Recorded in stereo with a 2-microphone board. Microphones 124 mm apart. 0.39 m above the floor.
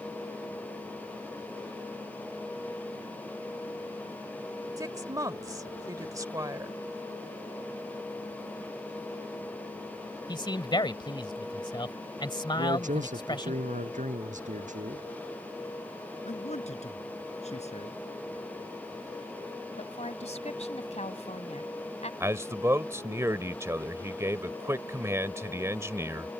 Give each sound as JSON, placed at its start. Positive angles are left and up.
{"t": 4.8, "sound": "a woman speaking", "side_deg": -30}
{"t": 10.3, "sound": "a man speaking", "side_deg": 40}
{"t": 12.6, "sound": "a man speaking", "side_deg": -80}
{"t": 16.2, "sound": "a man speaking", "side_deg": 65}
{"t": 19.8, "sound": "a woman speaking", "side_deg": 60}
{"t": 22.2, "sound": "a man speaking", "side_deg": -20}